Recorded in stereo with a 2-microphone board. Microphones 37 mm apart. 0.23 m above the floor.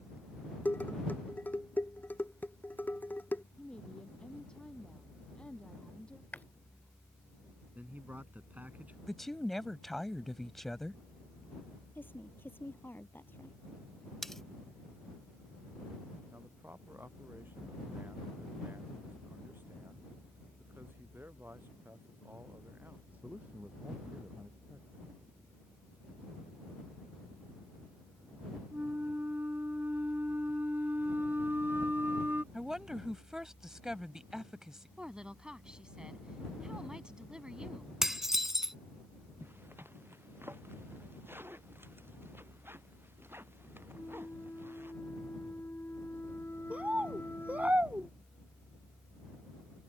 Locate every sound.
0.7 s dishes clattering: 55° left (ahead or behind)
3.6 s a woman speaking: 25° left (ahead or behind)
6.3 s chewing: 45° left (ahead or behind)
7.8 s a man speaking: 45° right (ahead or behind)
9.1 s a woman speaking: 5° left (ahead or behind)
11.9 s a woman speaking: 65° left (ahead or behind)
14.2 s cutlery clinking: 5° left (ahead or behind)
16.3 s a man speaking: 65° right (ahead or behind)
23.1 s a man speaking: 40° right (ahead or behind)
28.7 s a flute: 70° right (ahead or behind)
32.5 s a woman speaking: 15° right (ahead or behind)
35.0 s a woman speaking: 20° right (ahead or behind)
38.0 s dishes clattering: 15° right (ahead or behind)
39.4 s a zipper: 75° right (ahead or behind)
43.9 s a flute: 85° left
46.7 s a bird: 40° right (ahead or behind)